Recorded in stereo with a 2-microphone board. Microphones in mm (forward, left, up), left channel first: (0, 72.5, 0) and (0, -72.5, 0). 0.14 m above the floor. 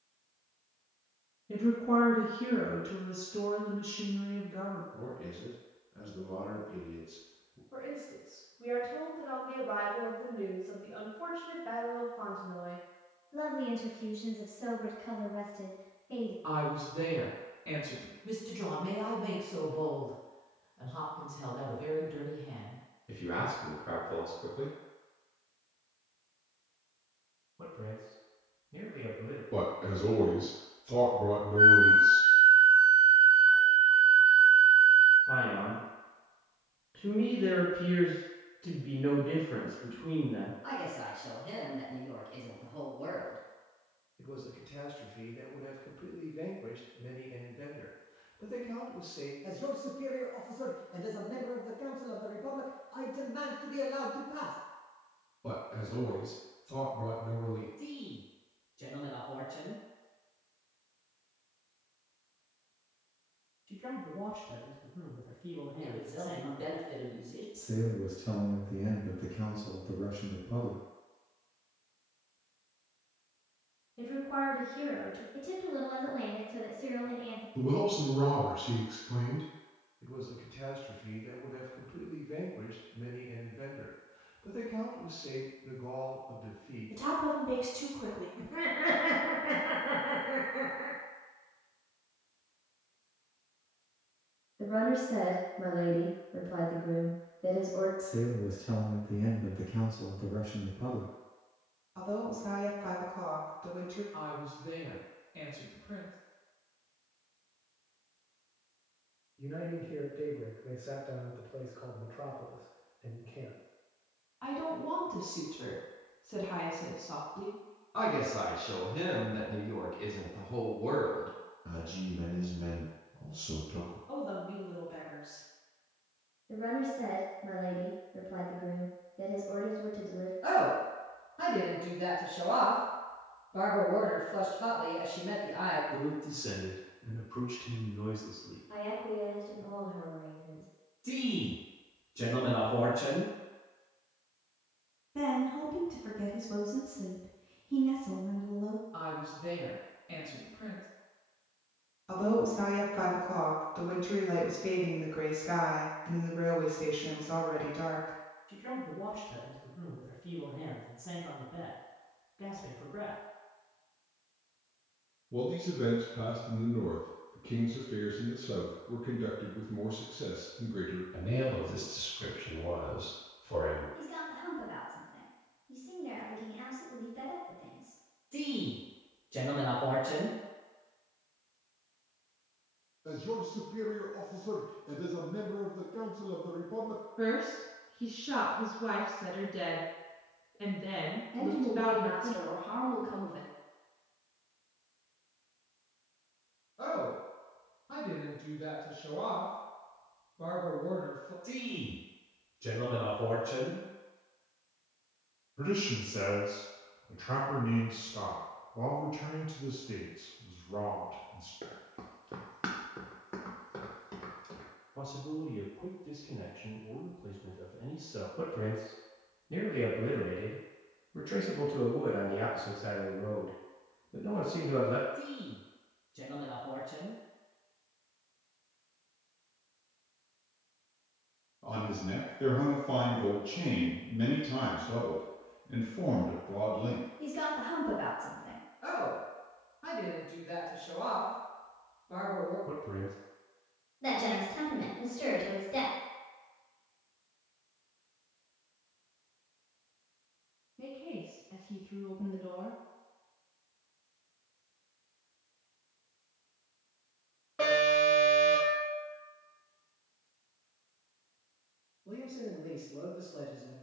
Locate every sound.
1.5 s a woman speaking: 50° left (ahead or behind), 1.5 m
4.9 s a man speaking: centre (ahead or behind), 1.9 m
7.7 s a woman speaking: 5° left (ahead or behind), 1.2 m
13.3 s a woman speaking: 20° left (ahead or behind), 1.5 m
16.4 s a woman speaking: 15° right (ahead or behind), 1.1 m
18.2 s a woman speaking: centre (ahead or behind), 1.2 m
23.1 s a man speaking: 20° left (ahead or behind), 1.7 m
27.6 s a man speaking: 25° right (ahead or behind), 1.5 m
29.5 s a man speaking: 10° left (ahead or behind), 1.9 m
31.6 s a flute: 80° left, 0.7 m
35.3 s a man speaking: 10° left (ahead or behind), 1.8 m
40.6 s a woman speaking: 10° left (ahead or behind), 1.8 m
44.2 s a man speaking: 35° left (ahead or behind), 1.5 m
49.4 s a man speaking: 35° left (ahead or behind), 1.2 m
55.4 s a man speaking: 5° right (ahead or behind), 1.2 m
57.8 s a man speaking: 25° left (ahead or behind), 1.5 m
63.7 s a man speaking: 20° right (ahead or behind), 1.3 m
65.8 s a woman speaking: 15° left (ahead or behind), 1.9 m
67.5 s a man speaking: 30° left (ahead or behind), 1.5 m
74.0 s a woman speaking: 35° left (ahead or behind), 1.3 m
75.3 s a woman speaking: 20° left (ahead or behind), 1.8 m
77.5 s a man speaking: centre (ahead or behind), 1.1 m
80.0 s a man speaking: 15° left (ahead or behind), 1.1 m
86.9 s a woman speaking: 20° right (ahead or behind), 1.1 m
88.4 s laughter: 25° left (ahead or behind), 1.1 m
94.6 s a woman speaking: 25° left (ahead or behind), 1.5 m
98.0 s a man speaking: 30° left (ahead or behind), 1.5 m
102.0 s a woman speaking: 15° right (ahead or behind), 1.5 m
104.1 s a woman speaking: 25° left (ahead or behind), 1.5 m
109.4 s a man speaking: 10° left (ahead or behind), 1.3 m
114.4 s a woman speaking: 10° left (ahead or behind), 1.1 m
117.9 s a woman speaking: 5° left (ahead or behind), 1.2 m
121.7 s a man speaking: 35° right (ahead or behind), 1.3 m
124.1 s a woman speaking: 20° left (ahead or behind), 1.2 m
126.5 s a woman speaking: 40° left (ahead or behind), 1.3 m
130.4 s a woman speaking: 35° left (ahead or behind), 1.9 m
135.9 s a man speaking: 15° left (ahead or behind), 1.1 m
138.7 s a woman speaking: 45° left (ahead or behind), 1.8 m
141.0 s a man speaking: 20° left (ahead or behind), 1.1 m
145.2 s a woman speaking: 5° right (ahead or behind), 1.1 m
148.9 s a woman speaking: 30° left (ahead or behind), 1.8 m
152.1 s a woman speaking: 10° left (ahead or behind), 1.7 m
158.5 s a man speaking: 25° left (ahead or behind), 1.8 m
165.3 s a man speaking: 25° right (ahead or behind), 1.7 m
171.1 s a man speaking: 40° left (ahead or behind), 1.9 m
173.9 s a woman speaking: 45° left (ahead or behind), 1.8 m
178.3 s a man speaking: 15° left (ahead or behind), 1.4 m
183.1 s a man speaking: 20° left (ahead or behind), 1.2 m
187.2 s a woman speaking: 5° left (ahead or behind), 1.4 m
191.3 s a woman speaking: 10° left (ahead or behind), 1.7 m
196.8 s a woman speaking: 35° left (ahead or behind), 1.3 m
201.4 s a man speaking: 20° right (ahead or behind), 1.1 m
205.6 s a man speaking: 35° left (ahead or behind), 1.5 m
211.6 s running footsteps: 70° right (ahead or behind), 0.6 m; by 214.7 s 30° left (ahead or behind), 1.4 m
214.9 s a man speaking: 30° left (ahead or behind), 1.9 m
218.4 s a man speaking: 35° left (ahead or behind), 1.4 m
225.1 s a man speaking: 30° right (ahead or behind), 1.2 m
231.6 s a man speaking: 35° left (ahead or behind), 2.0 m
237.2 s a woman speaking: 30° left (ahead or behind), 1.8 m
238.8 s a woman speaking: 10° left (ahead or behind), 1.9 m
242.7 s a man speaking: 35° right (ahead or behind), 1.3 m
244.0 s a woman speaking: 30° left (ahead or behind), 1.6 m
250.8 s a woman speaking: 10° right (ahead or behind), 1.2 m
257.6 s an alarm: 10° left (ahead or behind), 1.9 m
262.1 s a man speaking: 25° left (ahead or behind), 1.9 m